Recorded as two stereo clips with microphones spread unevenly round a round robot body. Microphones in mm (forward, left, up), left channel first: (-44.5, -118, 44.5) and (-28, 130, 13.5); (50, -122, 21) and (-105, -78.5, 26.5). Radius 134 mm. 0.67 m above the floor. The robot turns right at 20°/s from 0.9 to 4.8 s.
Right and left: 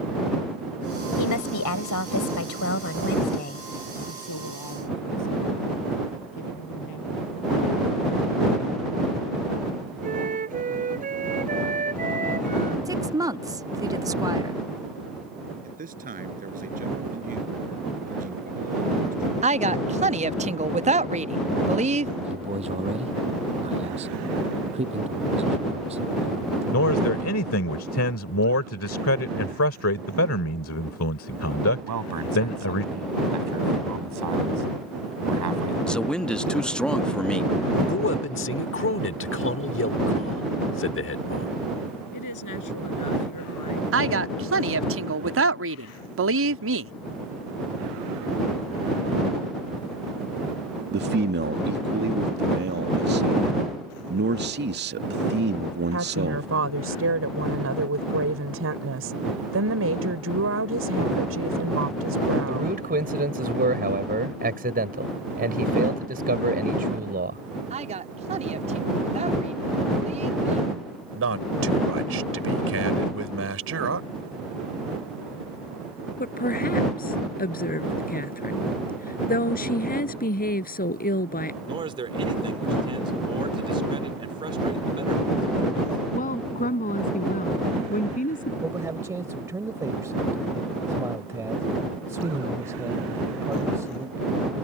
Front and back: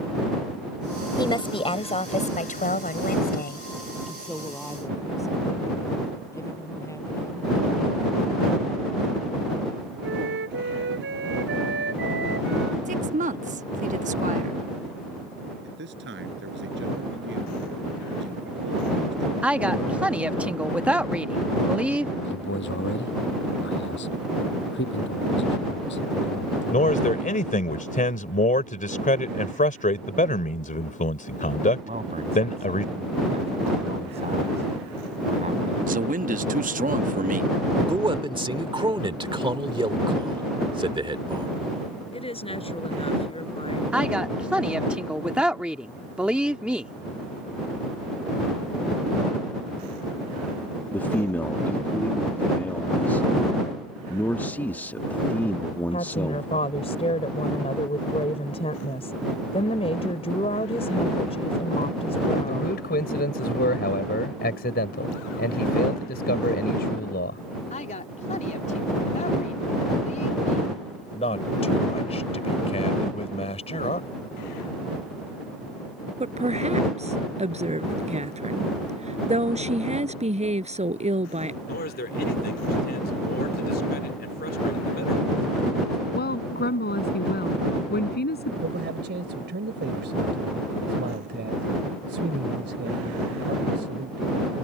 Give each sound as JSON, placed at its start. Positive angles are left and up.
{"t": 1.2, "sound": "a woman speaking", "azimuth_deg": -80}
{"t": 4.1, "sound": "a woman speaking", "azimuth_deg": -105}
{"t": 10.0, "sound": "a flute", "azimuth_deg": 145}
{"t": 12.8, "sound": "a woman speaking", "azimuth_deg": 150}
{"t": 15.6, "sound": "a man speaking", "azimuth_deg": 145}
{"t": 19.4, "sound": "a woman speaking", "azimuth_deg": 85}
{"t": 22.2, "sound": "a man speaking", "azimuth_deg": 15}
{"t": 26.7, "sound": "a man speaking", "azimuth_deg": -50}
{"t": 31.9, "sound": "a man speaking", "azimuth_deg": 95}
{"t": 35.9, "sound": "a man speaking", "azimuth_deg": 175}
{"t": 37.9, "sound": "a man speaking", "azimuth_deg": -135}
{"t": 42.1, "sound": "a woman speaking", "azimuth_deg": -70}
{"t": 43.9, "sound": "a woman speaking", "azimuth_deg": 80}
{"t": 50.9, "sound": "a man speaking", "azimuth_deg": 60}
{"t": 55.9, "sound": "a woman speaking", "azimuth_deg": 50}
{"t": 62.5, "sound": "a man speaking", "azimuth_deg": 25}
{"t": 67.7, "sound": "a woman speaking", "azimuth_deg": 30}
{"t": 71.1, "sound": "a man speaking", "azimuth_deg": 45}
{"t": 76.2, "sound": "a woman speaking", "azimuth_deg": -150}
{"t": 81.7, "sound": "a man speaking", "azimuth_deg": 15}
{"t": 86.1, "sound": "a woman speaking", "azimuth_deg": -30}
{"t": 88.6, "sound": "a man speaking", "azimuth_deg": 165}